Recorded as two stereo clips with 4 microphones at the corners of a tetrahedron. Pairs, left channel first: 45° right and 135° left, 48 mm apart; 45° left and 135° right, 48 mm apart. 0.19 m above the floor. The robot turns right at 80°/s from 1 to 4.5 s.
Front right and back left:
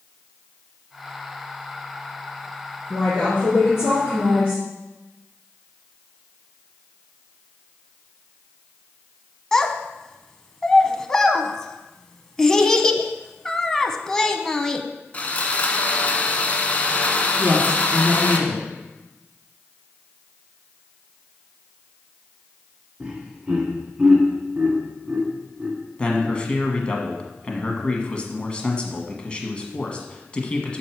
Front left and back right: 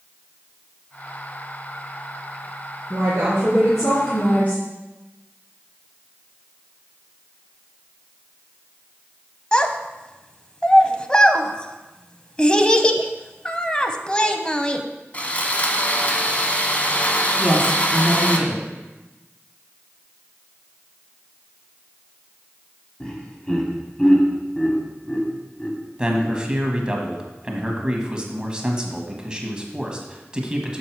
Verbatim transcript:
Like the alphabet itself connects. Yes, I know you. Then her fear redoubled, and her grief was the more sensible because she was forced to keep it to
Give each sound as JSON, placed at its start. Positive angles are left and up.
{"t": 2.9, "sound": "a woman speaking", "azimuth_deg": -115, "distance_m": 2.5}
{"t": 9.5, "sound": "a child speaking", "azimuth_deg": 15, "distance_m": 0.6}
{"t": 15.1, "sound": "sawing", "azimuth_deg": 0, "distance_m": 0.9}
{"t": 17.4, "sound": "a woman speaking", "azimuth_deg": 130, "distance_m": 1.2}
{"t": 23.0, "sound": "laughter", "azimuth_deg": 100, "distance_m": 1.6}
{"t": 26.0, "sound": "a man speaking", "azimuth_deg": -85, "distance_m": 1.2}